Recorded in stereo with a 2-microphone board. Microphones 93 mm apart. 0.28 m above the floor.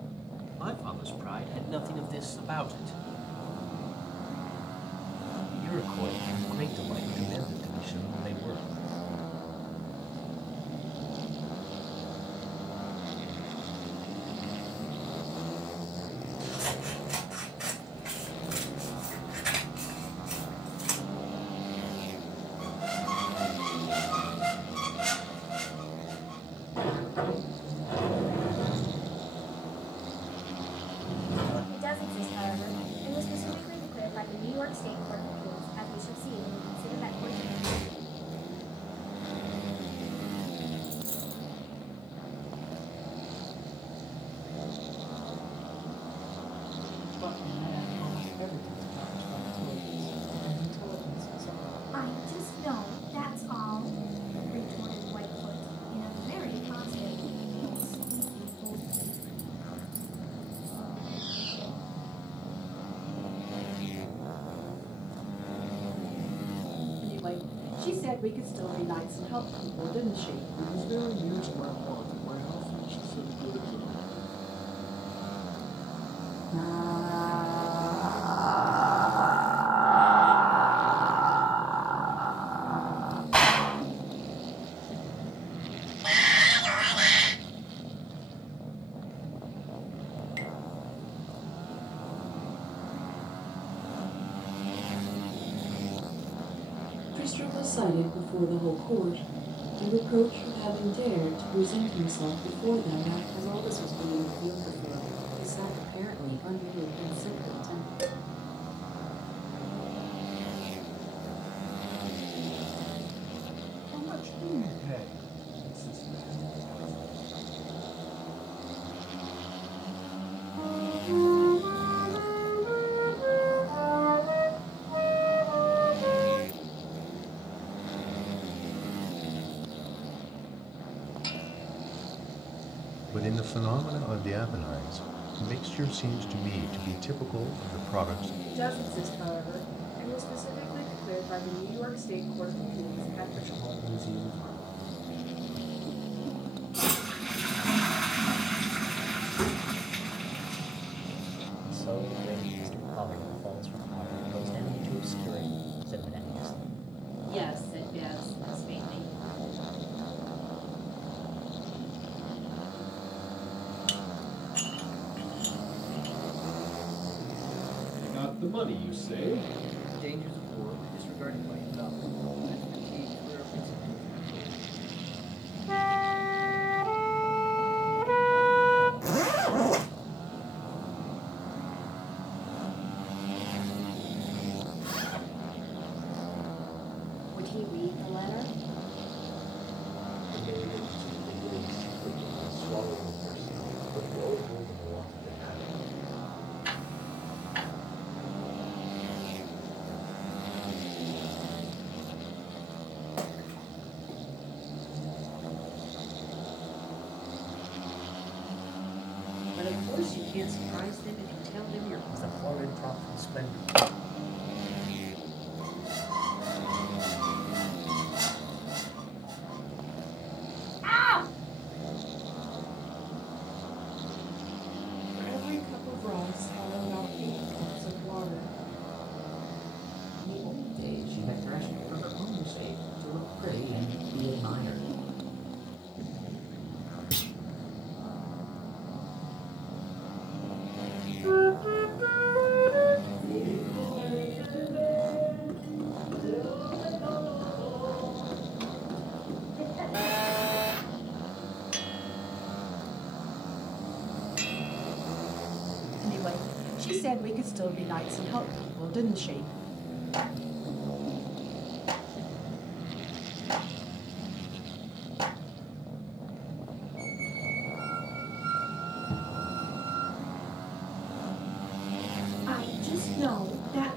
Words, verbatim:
My father's pride had nothing of this about it. The Iroquois had great delight in men to be shown who they were. She said we could still be nice and help people, didn't she? It was very new to my heart and my house, and she said a good job. Tristram was cited before the whole court, and reproached with having dared to present himself before them. As all this was being revealed to him, he sat apparently unmoved and sick of temper. How much do you pay? But in the phenomena of the Apennines, mixture seems to me to be typical of the products. It does exist, however, and was specifically declared by the New York State Court of Appeals at the Metropolitan Museum. So the great Mister Pollard falls from power and goes down into obscurity, said Menenius. Yes, said Bess, as faintly. The money, you say? The dangers of war were disregarded by enough. Would he read the letter? The maiden swallowing herself, but the old woman wanted to have it. But of course you can't surprise them if you tell them you're a horrid drop from splendor. Ah! For every cup of rice, swallowed out eight cups of water. In the old days, she had thrashing for her own sake, to look pretty and be admired. She said we could still be knights and help people, didn't she? I just know that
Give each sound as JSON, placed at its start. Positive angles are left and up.
{"t": 0.6, "sound": "a man speaking", "side_deg": -10, "distance_m": 3.5}
{"t": 5.5, "sound": "a man speaking", "side_deg": 5, "distance_m": 1.3}
{"t": 16.4, "sound": "scissors", "side_deg": -5, "distance_m": 8.0}
{"t": 22.6, "sound": "a squeak", "side_deg": 5, "distance_m": 0.7}
{"t": 26.8, "sound": "a sliding door", "side_deg": 30, "distance_m": 4.0}
{"t": 31.7, "sound": "a woman speaking", "side_deg": 30, "distance_m": 2.0}
{"t": 37.6, "sound": "a gunshot", "side_deg": -40, "distance_m": 8.0}
{"t": 40.8, "sound": "a dropped coin", "side_deg": -85, "distance_m": 1.8}
{"t": 47.2, "sound": "a man speaking", "side_deg": 50, "distance_m": 5.0}
{"t": 51.9, "sound": "a woman speaking", "side_deg": 25, "distance_m": 2.0}
{"t": 57.8, "sound": "keys jangling", "side_deg": -50, "distance_m": 1.0}
{"t": 61.0, "sound": "a squeak", "side_deg": -15, "distance_m": 4.0}
{"t": 67.0, "sound": "a woman speaking", "side_deg": -15, "distance_m": 9.0}
{"t": 70.6, "sound": "a man speaking", "side_deg": 70, "distance_m": 2.5}
{"t": 76.5, "sound": "frying", "side_deg": 5, "distance_m": 4.0}
{"t": 83.3, "sound": "a gunshot", "side_deg": 10, "distance_m": 1.4}
{"t": 86.0, "sound": "a shout", "side_deg": -10, "distance_m": 2.5}
{"t": 90.4, "sound": "tapping", "side_deg": -55, "distance_m": 2.0}
{"t": 97.2, "sound": "a woman speaking", "side_deg": -60, "distance_m": 6.5}
{"t": 103.3, "sound": "a woman speaking", "side_deg": -45, "distance_m": 4.0}
{"t": 108.0, "sound": "dishes clattering", "side_deg": -20, "distance_m": 2.5}
{"t": 113.9, "sound": "a man speaking", "side_deg": -30, "distance_m": 1.4}
{"t": 120.6, "sound": "a flute", "side_deg": -55, "distance_m": 2.5}
{"t": 126.5, "sound": "a ringtone", "side_deg": 65, "distance_m": 6.0}
{"t": 131.2, "sound": "a bell", "side_deg": 60, "distance_m": 0.7}
{"t": 133.1, "sound": "a man speaking", "side_deg": 0, "distance_m": 0.9}
{"t": 138.4, "sound": "a woman speaking", "side_deg": 30, "distance_m": 4.0}
{"t": 143.3, "sound": "a man speaking", "side_deg": 30, "distance_m": 5.5}
{"t": 146.7, "sound": "a toilet flushing", "side_deg": 0, "distance_m": 0.9}
{"t": 151.6, "sound": "a man speaking", "side_deg": -10, "distance_m": 1.2}
{"t": 157.2, "sound": "a woman speaking", "side_deg": -10, "distance_m": 8.0}
{"t": 163.9, "sound": "dishes clattering", "side_deg": 25, "distance_m": 1.3}
{"t": 168.0, "sound": "a man speaking", "side_deg": -15, "distance_m": 8.5}
{"t": 169.9, "sound": "a man speaking", "side_deg": -20, "distance_m": 1.9}
{"t": 175.7, "sound": "a flute", "side_deg": 5, "distance_m": 1.4}
{"t": 179.0, "sound": "a zipper", "side_deg": 35, "distance_m": 2.0}
{"t": 184.8, "sound": "a zipper", "side_deg": 65, "distance_m": 4.0}
{"t": 187.3, "sound": "a woman speaking", "side_deg": 75, "distance_m": 4.0}
{"t": 190.3, "sound": "a man speaking", "side_deg": -35, "distance_m": 8.0}
{"t": 196.6, "sound": "ticking", "side_deg": -15, "distance_m": 9.0}
{"t": 203.2, "sound": "a splash", "side_deg": -20, "distance_m": 7.0}
{"t": 209.5, "sound": "a woman speaking", "side_deg": 5, "distance_m": 5.5}
{"t": 212.1, "sound": "a man speaking", "side_deg": 30, "distance_m": 1.8}
{"t": 213.7, "sound": "a door slam", "side_deg": -20, "distance_m": 0.6}
{"t": 215.6, "sound": "a squeak", "side_deg": -50, "distance_m": 1.0}
{"t": 220.8, "sound": "a shout", "side_deg": 15, "distance_m": 2.5}
{"t": 225.2, "sound": "a woman speaking", "side_deg": -25, "distance_m": 5.5}
{"t": 230.2, "sound": "a man speaking", "side_deg": -60, "distance_m": 3.5}
{"t": 237.1, "sound": "a clunk", "side_deg": 50, "distance_m": 1.8}
{"t": 241.2, "sound": "a flute", "side_deg": -60, "distance_m": 1.0}
{"t": 243.2, "sound": "laughter", "side_deg": -15, "distance_m": 8.0}
{"t": 249.9, "sound": "a phone buzzing", "side_deg": -20, "distance_m": 3.5}
{"t": 251.7, "sound": "a bell", "side_deg": -15, "distance_m": 0.6}
{"t": 256.0, "sound": "a woman speaking", "side_deg": -5, "distance_m": 1.9}
{"t": 260.1, "sound": "a clap", "side_deg": -65, "distance_m": 3.0}
{"t": 267.0, "sound": "a squeak", "side_deg": -20, "distance_m": 6.5}
{"t": 269.1, "sound": "a cupboard door", "side_deg": 55, "distance_m": 0.7}
{"t": 272.5, "sound": "a woman speaking", "side_deg": -15, "distance_m": 8.0}